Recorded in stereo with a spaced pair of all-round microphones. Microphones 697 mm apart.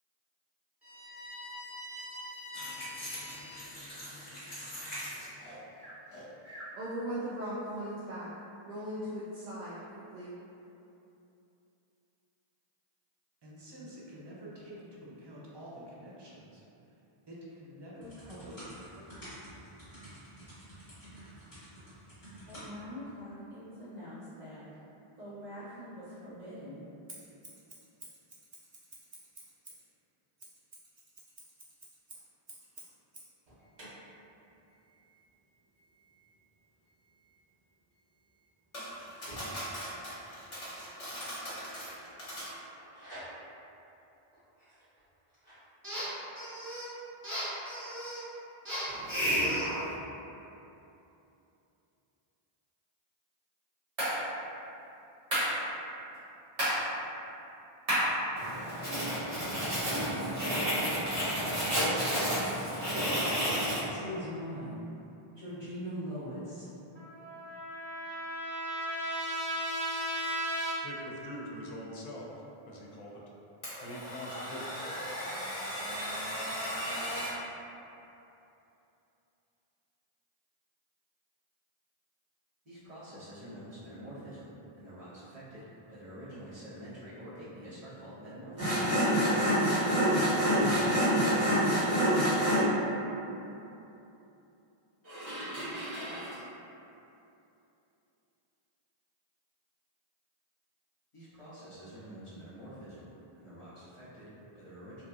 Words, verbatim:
Over went the rock on its back, rolling to its side quickly. And since it can never take into account all the connections, it can never cover And now it was announced that, though raffling was forbidden, Nick withdrew to his own cell, as he called it, and he wanted to These processes are known as metamorphism, and the rocks affected, whether originally sedimentary or igneous, are called metamorphic. These processes are known as metamorphism, and the rocks affected, whether originally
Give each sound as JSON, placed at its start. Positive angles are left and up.
{"t": 0.8, "sound": "a violin", "side_deg": -5, "distance_m": 0.7}
{"t": 2.5, "sound": "keys jangling", "side_deg": 70, "distance_m": 0.9}
{"t": 5.4, "sound": "snoring", "side_deg": 40, "distance_m": 1.3}
{"t": 6.7, "sound": "a woman speaking", "side_deg": -75, "distance_m": 0.6}
{"t": 13.4, "sound": "a man speaking", "side_deg": -40, "distance_m": 0.6}
{"t": 18.0, "sound": "typing on a keyboard", "side_deg": 55, "distance_m": 1.2}
{"t": 22.5, "sound": "a woman speaking", "side_deg": -75, "distance_m": 1.3}
{"t": 27.1, "sound": "scissors", "side_deg": -40, "distance_m": 0.6}
{"t": 33.5, "sound": "an alarm", "side_deg": -55, "distance_m": 1.0}
{"t": 38.7, "sound": "a dropped coin", "side_deg": 50, "distance_m": 0.9}
{"t": 42.6, "sound": "tearing paper", "side_deg": 10, "distance_m": 1.3}
{"t": 45.8, "sound": "a squeak", "side_deg": -30, "distance_m": 0.9}
{"t": 48.9, "sound": "a hiss", "side_deg": 5, "distance_m": 1.4}
{"t": 54.0, "sound": "a clap", "side_deg": -55, "distance_m": 1.1}
{"t": 58.4, "sound": "writing", "side_deg": -25, "distance_m": 0.5}
{"t": 63.9, "sound": "a woman speaking", "side_deg": -45, "distance_m": 1.0}
{"t": 67.0, "sound": "a trumpet", "side_deg": -25, "distance_m": 2.0}
{"t": 70.8, "sound": "a man speaking", "side_deg": 65, "distance_m": 0.6}
{"t": 73.6, "sound": "a blender", "side_deg": 45, "distance_m": 1.0}
{"t": 82.7, "sound": "a man speaking", "side_deg": -55, "distance_m": 1.1}
{"t": 88.6, "sound": "sawing", "side_deg": -20, "distance_m": 0.8}
{"t": 95.0, "sound": "dishes clattering", "side_deg": -20, "distance_m": 1.0}
{"t": 101.1, "sound": "a man speaking", "side_deg": 45, "distance_m": 0.9}